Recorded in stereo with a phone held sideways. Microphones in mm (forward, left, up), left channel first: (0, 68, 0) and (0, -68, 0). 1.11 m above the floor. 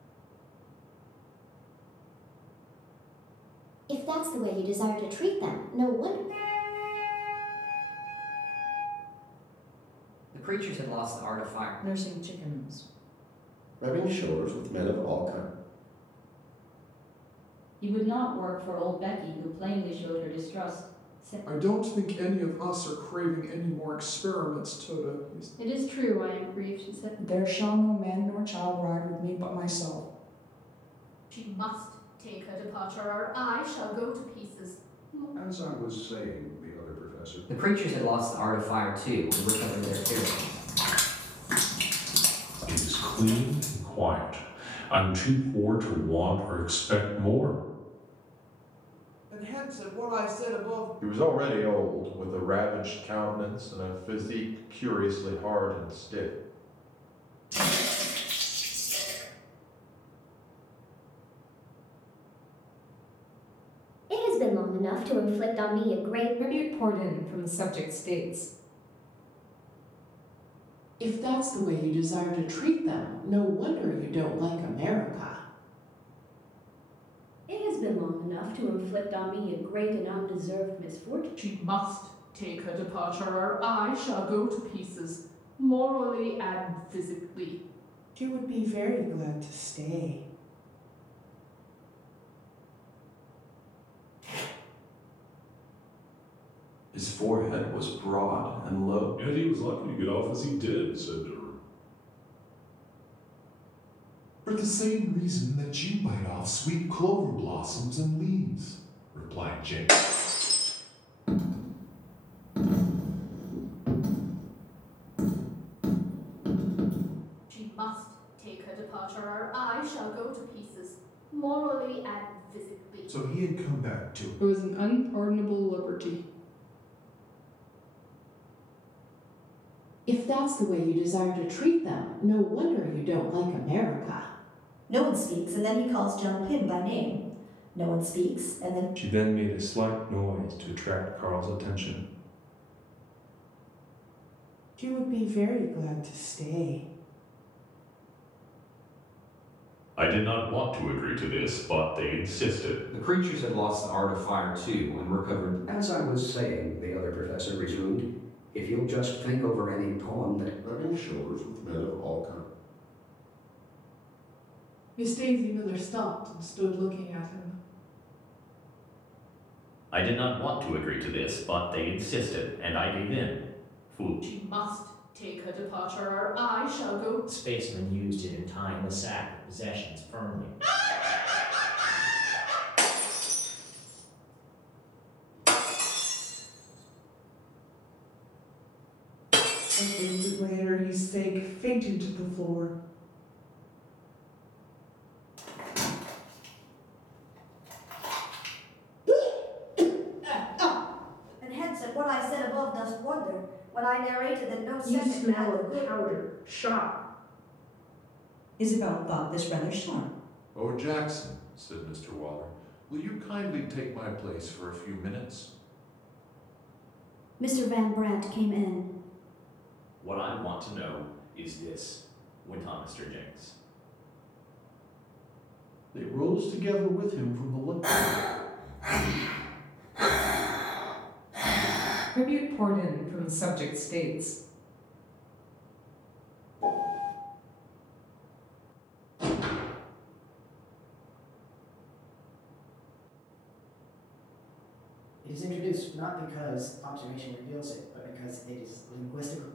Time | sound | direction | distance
3.9 | a woman speaking | 35° right (ahead or behind) | 0.5 m
6.3 | a flute | 70° left (ahead or behind) | 0.7 m
10.3 | a man speaking | 70° right (ahead or behind) | 0.6 m
11.8 | a woman speaking | 25° right (ahead or behind) | 0.5 m
13.8 | a man speaking | 65° right (ahead or behind) | 0.5 m
17.8 | a woman speaking | 50° left (ahead or behind) | 1.3 m
21.5 | a woman speaking | centre (ahead or behind) | 0.5 m
25.6 | a woman speaking | 35° left (ahead or behind) | 0.6 m
27.2 | a woman speaking | 30° left (ahead or behind) | 0.7 m
31.3 | a woman speaking | 80° left | 1.0 m
35.4 | a man speaking | 45° left (ahead or behind) | 1.4 m
37.5 | a man speaking | 90° left | 1.0 m
39.3 | dripping | 20° left (ahead or behind) | 0.8 m
42.7 | a man speaking | centre (ahead or behind) | 1.2 m
49.3 | a woman speaking | 45° right (ahead or behind) | 0.5 m
51.0 | a man speaking | 30° right (ahead or behind) | 0.5 m
57.5 | a crack | 15° right (ahead or behind) | 0.8 m
64.1 | a woman speaking | centre (ahead or behind) | 0.7 m
66.4 | a woman speaking | 55° left (ahead or behind) | 0.8 m
71.0 | a woman speaking | 35° right (ahead or behind) | 0.8 m
77.5 | a woman speaking | 70° right (ahead or behind) | 0.6 m
81.4 | a woman speaking | 5° right (ahead or behind) | 0.6 m
88.2 | a woman speaking | 55° right (ahead or behind) | 0.5 m
94.2 | tape being pulled | 65° left (ahead or behind) | 1.7 m
96.9 | a man speaking | 50° left (ahead or behind) | 1.2 m
99.2 | a man speaking | 25° left (ahead or behind) | 0.7 m
104.5 | a man speaking | 60° left (ahead or behind) | 1.1 m
109.9 | breaking glass | 65° left (ahead or behind) | 1.6 m
111.3 | a dropped coin | 10° right (ahead or behind) | 0.6 m
117.5 | a woman speaking | 15° left (ahead or behind) | 0.9 m
123.1 | a man speaking | 60° left (ahead or behind) | 1.6 m
124.4 | a woman speaking | 60° left (ahead or behind) | 0.5 m
130.1 | a woman speaking | 60° left (ahead or behind) | 0.6 m
134.9 | a woman speaking | 50° right (ahead or behind) | 1.0 m
139.0 | a man speaking | 65° right (ahead or behind) | 0.5 m
144.8 | a woman speaking | 65° left (ahead or behind) | 0.7 m
150.0 | a man speaking | 5° right (ahead or behind) | 0.9 m
152.9 | a man speaking | 45° left (ahead or behind) | 1.6 m
155.7 | a man speaking | 50° left (ahead or behind) | 1.2 m
160.6 | a man speaking | 30° left (ahead or behind) | 0.8 m
165.0 | a woman speaking | 50° left (ahead or behind) | 1.0 m
169.9 | a man speaking | 15° left (ahead or behind) | 0.6 m
174.2 | a woman speaking | 55° left (ahead or behind) | 1.0 m
177.3 | a man speaking | 40° left (ahead or behind) | 1.4 m
180.6 | laughter | 60° right (ahead or behind) | 1.0 m
182.8 | breaking glass | 65° right (ahead or behind) | 0.8 m
189.8 | a woman speaking | 60° left (ahead or behind) | 1.2 m
195.4 | a bell | 15° right (ahead or behind) | 1.0 m
199.1 | a shout | 60° right (ahead or behind) | 0.9 m
201.4 | a woman speaking | 5° right (ahead or behind) | 0.9 m
204.8 | a woman speaking | 40° left (ahead or behind) | 1.1 m
208.6 | a woman speaking | 60° left (ahead or behind) | 0.7 m
210.6 | a man speaking | 5° right (ahead or behind) | 0.7 m
217.4 | a woman speaking | 65° left (ahead or behind) | 0.5 m
220.0 | a man speaking | 65° left (ahead or behind) | 1.7 m
225.9 | a man speaking | 10° left (ahead or behind) | 0.7 m
227.8 | a gasp | 5° left (ahead or behind) | 0.7 m
232.2 | a woman speaking | 10° left (ahead or behind) | 0.7 m
236.6 | a piano | 50° left (ahead or behind) | 0.6 m
239.2 | a whoosh | 30° right (ahead or behind) | 0.7 m
245.2 | a man speaking | 45° left (ahead or behind) | 0.9 m